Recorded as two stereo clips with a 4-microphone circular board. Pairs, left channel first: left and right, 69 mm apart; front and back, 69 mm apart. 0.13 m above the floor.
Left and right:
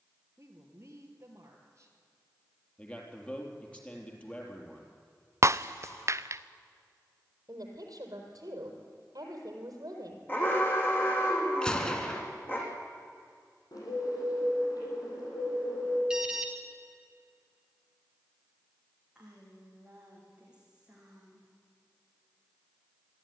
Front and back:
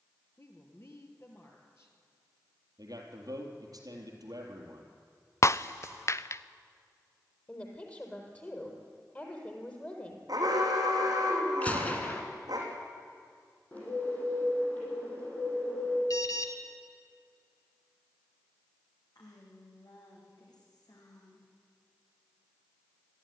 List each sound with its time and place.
0.4 s a woman speaking: 45° right, 3.5 m
2.8 s a man speaking: 160° left, 4 m
5.4 s breaking glass: 45° right, 0.7 m
7.5 s a woman speaking: 65° right, 4 m
10.3 s an alarm: 150° left, 4.5 m
11.6 s a gunshot: 30° left, 1.6 m
13.7 s a bird: 70° left, 6.5 m
16.1 s an alarm: 15° right, 2.5 m
19.1 s a woman speaking: 15° right, 7.5 m